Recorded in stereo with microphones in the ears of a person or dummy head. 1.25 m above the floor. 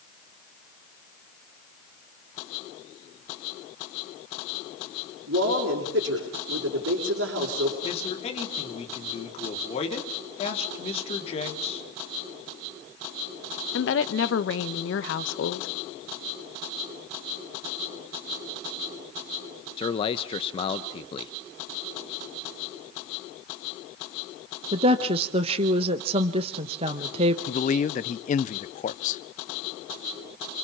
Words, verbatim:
Long and bitter were the debates in the House of... Is there anything we can do to avoid it? Asked Mister Jeggs. And that it never rained in your household. Sir Leicester smiled deeply. The Duchess, though she was at some distance down the table, believed that he envied a corpse.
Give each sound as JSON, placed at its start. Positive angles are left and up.
{"t": 5.3, "sound": "a man speaking", "side_deg": -75, "distance_m": 5.0}
{"t": 7.8, "sound": "a man speaking", "side_deg": 35, "distance_m": 3.5}
{"t": 13.7, "sound": "a woman speaking", "side_deg": 65, "distance_m": 1.4}
{"t": 19.8, "sound": "a man speaking", "side_deg": 30, "distance_m": 1.0}
{"t": 24.7, "sound": "a woman speaking", "side_deg": -35, "distance_m": 0.8}
{"t": 27.5, "sound": "a man speaking", "side_deg": 40, "distance_m": 0.7}